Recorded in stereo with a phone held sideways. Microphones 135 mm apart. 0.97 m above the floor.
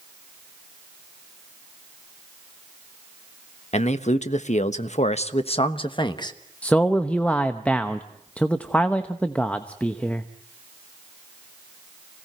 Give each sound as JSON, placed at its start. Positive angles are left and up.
{"t": 3.7, "sound": "a man speaking", "side_deg": 55, "distance_m": 1.4}
{"t": 6.6, "sound": "a man speaking", "side_deg": 10, "distance_m": 0.9}